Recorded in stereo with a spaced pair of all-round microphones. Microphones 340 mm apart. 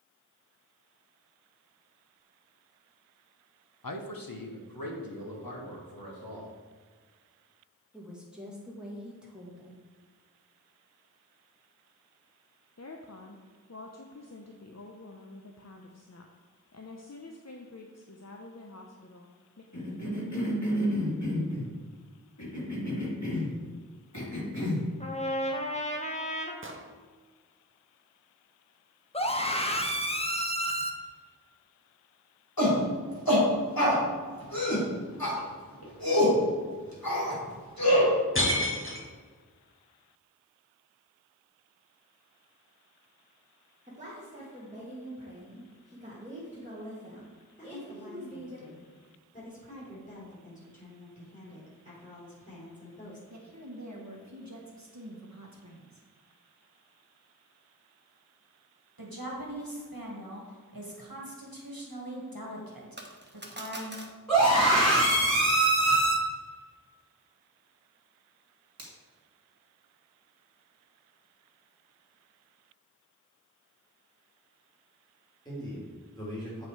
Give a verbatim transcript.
I foresee a great deal of hard work for us all. It was just the way he told them. Thereupon, Walter presented the old woman with a pound of snuff, and as soon as Gray Briggs was out of the hospital, At last, after begging and praying, he got leave to go with them, if the black needed. But his pride rebelled against returning empty-handed after all his plans and boasts, yet here and there were a few jets of steam from hot springs. The Japanese spaniel is constitutionally delicate, requiring... Indeed, the Legion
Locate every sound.
3.8 s a man speaking: 70° left (ahead or behind), 0.8 m; by 6.5 s 85° left, 3 m
7.9 s a woman speaking: 5° right (ahead or behind), 1.9 m
12.8 s a woman speaking: 50° left (ahead or behind), 0.6 m
19.7 s a cough: 50° left (ahead or behind), 2.5 m
25.0 s a trumpet: 20° left (ahead or behind), 1.0 m
26.6 s an explosion: 35° right (ahead or behind), 0.6 m
29.1 s a scream: 15° left (ahead or behind), 1.0 m
32.6 s a shout: 85° left, 3.5 m
38.4 s breaking glass: 35° left (ahead or behind), 1.4 m
43.9 s a woman speaking: 20° right (ahead or behind), 1.6 m
47.6 s a woman speaking: 20° left (ahead or behind), 4 m
53.3 s a woman speaking: 50° right (ahead or behind), 1.6 m
59.0 s a woman speaking: 80° right, 1.6 m
63.0 s a dropped coin: 30° right (ahead or behind), 0.8 m
64.3 s a scream: 10° left (ahead or behind), 2.5 m
68.8 s a finger snap: 45° right (ahead or behind), 2 m
75.5 s a man speaking: 10° left (ahead or behind), 3 m